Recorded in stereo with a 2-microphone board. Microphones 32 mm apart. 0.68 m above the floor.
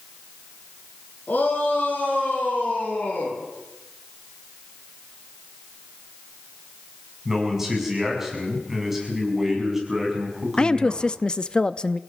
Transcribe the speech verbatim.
Oh! No one sees the accident, and his heavy weight is dragging him quickly. I am to assist Missus Phillips in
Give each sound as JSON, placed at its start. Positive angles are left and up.
{"t": 1.3, "sound": "a shout", "side_deg": 65, "distance_m": 9.0}
{"t": 7.2, "sound": "a man speaking", "side_deg": -10, "distance_m": 6.5}
{"t": 10.6, "sound": "a woman speaking", "side_deg": 25, "distance_m": 0.7}